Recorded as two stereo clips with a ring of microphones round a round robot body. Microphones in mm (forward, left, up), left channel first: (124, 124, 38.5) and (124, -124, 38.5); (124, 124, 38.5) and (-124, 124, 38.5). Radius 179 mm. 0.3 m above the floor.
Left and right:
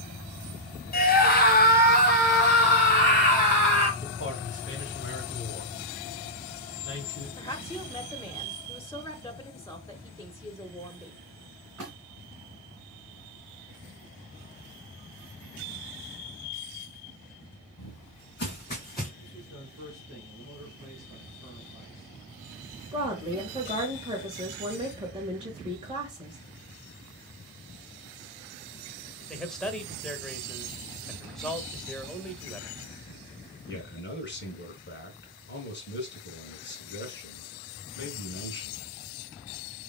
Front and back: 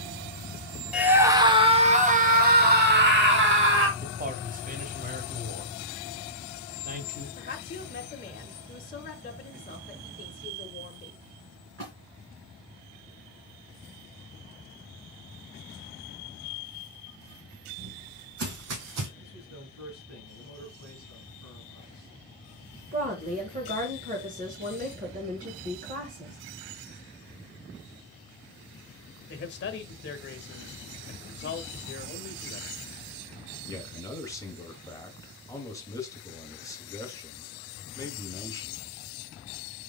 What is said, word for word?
Part of the Spanish-American War. nineteen Perhaps you have met the man who is so wrapped up in himself that he thinks he is a warm baby. Broadly, and for garden purposes, one may put them into three classes. They have studied their graces, and the result is they are only two letters. Yet another singular fact, almost mystical in its suggestion, may be mentioned.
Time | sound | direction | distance
0.9 | a scream | 95° left | 1.2 m
4.0 | a man speaking | 130° left | 1.9 m
7.4 | a woman speaking | 20° left | 1.0 m
11.8 | a splash | 130° right | 2 m
17.8 | footsteps | 140° left | 1.8 m
19.2 | a man speaking | 170° right | 3 m
22.9 | a woman speaking | 145° right | 1.1 m
29.3 | a man speaking | 5° left | 1.1 m
33.7 | a man speaking | 75° left | 1.8 m